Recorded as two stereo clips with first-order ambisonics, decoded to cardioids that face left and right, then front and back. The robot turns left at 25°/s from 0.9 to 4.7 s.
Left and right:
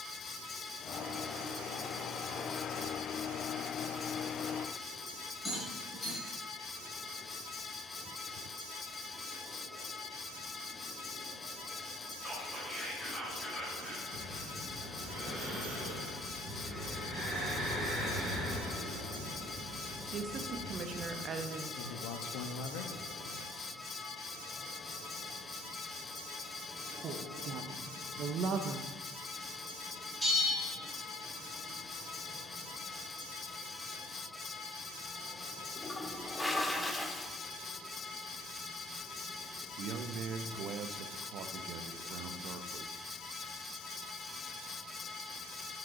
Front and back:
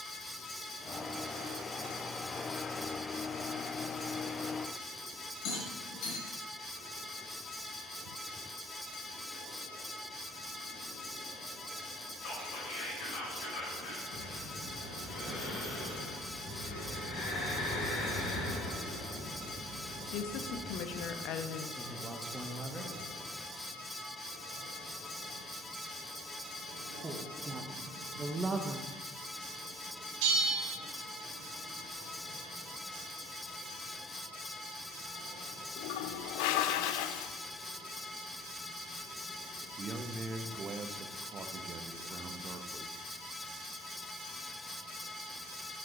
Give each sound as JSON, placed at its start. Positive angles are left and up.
{"t": 5.5, "sound": "a rattle", "azimuth_deg": 5, "distance_m": 3.5}
{"t": 12.2, "sound": "whispering", "azimuth_deg": 5, "distance_m": 5.0}
{"t": 14.1, "sound": "breathing", "azimuth_deg": -10, "distance_m": 5.0}
{"t": 20.1, "sound": "a woman speaking", "azimuth_deg": -30, "distance_m": 0.8}
{"t": 21.8, "sound": "a man speaking", "azimuth_deg": 100, "distance_m": 1.0}
{"t": 27.0, "sound": "a woman speaking", "azimuth_deg": -115, "distance_m": 0.6}
{"t": 30.2, "sound": "a bell", "azimuth_deg": 180, "distance_m": 3.0}
{"t": 35.8, "sound": "a toilet flushing", "azimuth_deg": 5, "distance_m": 0.5}
{"t": 39.8, "sound": "a man speaking", "azimuth_deg": -120, "distance_m": 0.8}